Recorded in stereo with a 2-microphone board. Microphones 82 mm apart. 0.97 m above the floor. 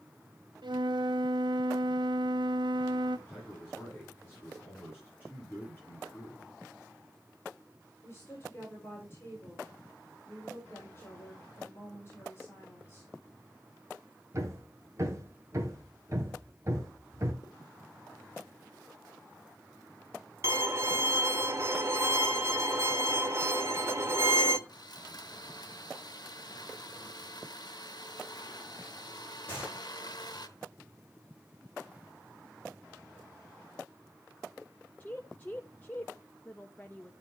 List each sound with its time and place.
0.6 s a flute: 75° right (ahead or behind), 0.6 m
3.3 s a man speaking: 30° left (ahead or behind), 9.5 m
8.0 s a woman speaking: 35° left (ahead or behind), 4 m
14.3 s hammering: 40° right (ahead or behind), 2 m
17.4 s a zipper: 60° left (ahead or behind), 2.0 m
20.4 s a violin: 40° right (ahead or behind), 1.1 m
24.7 s sawing: 60° left (ahead or behind), 1.1 m
29.5 s a gunshot: 25° left (ahead or behind), 9.5 m
35.0 s a woman speaking: 20° left (ahead or behind), 0.6 m